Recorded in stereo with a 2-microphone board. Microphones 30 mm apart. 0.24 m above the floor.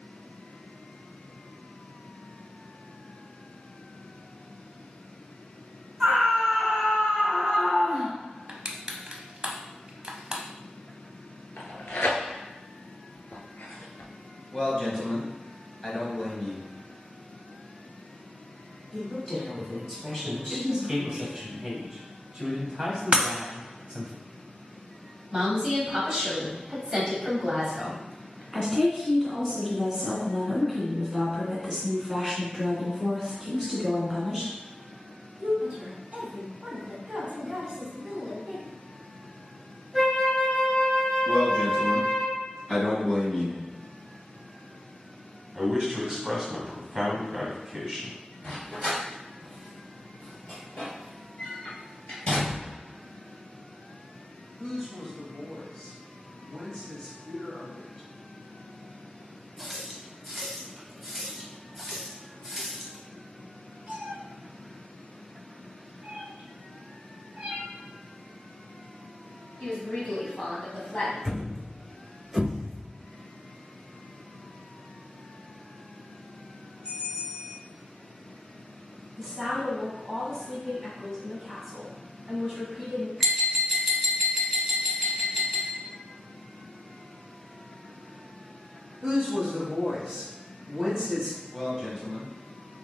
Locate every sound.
6.0 s a scream: 20° right (ahead or behind), 1.7 m
8.5 s crushing: 25° right (ahead or behind), 0.5 m
11.6 s tearing paper: 85° left, 0.7 m
14.5 s a man speaking: 20° left (ahead or behind), 1.1 m
18.9 s a woman speaking: 15° left (ahead or behind), 1.4 m
20.2 s a man speaking: 25° right (ahead or behind), 1.1 m
23.1 s breaking glass: 25° right (ahead or behind), 0.7 m
25.3 s a woman speaking: 20° right (ahead or behind), 1.0 m
28.5 s a woman speaking: 5° right (ahead or behind), 1.8 m
35.4 s a woman speaking: 30° right (ahead or behind), 1.8 m
39.9 s a flute: 5° left (ahead or behind), 1.2 m
41.2 s a man speaking: 25° left (ahead or behind), 1.6 m
45.5 s a man speaking: 20° right (ahead or behind), 1.3 m
48.4 s a dog barking: 45° left (ahead or behind), 1.7 m
54.6 s a woman speaking: 20° left (ahead or behind), 1.1 m
59.6 s a running tap: 5° right (ahead or behind), 0.8 m
63.9 s a cat meowing: 45° right (ahead or behind), 1.0 m
69.6 s a woman speaking: 35° left (ahead or behind), 1.3 m
71.2 s a thud: 5° left (ahead or behind), 1.5 m
76.8 s a bell: 20° right (ahead or behind), 0.8 m
79.2 s a woman speaking: 5° right (ahead or behind), 1.7 m
83.2 s tapping: centre (ahead or behind), 1.4 m
89.0 s a woman speaking: 20° right (ahead or behind), 1.1 m
91.5 s a man speaking: 5° right (ahead or behind), 1.2 m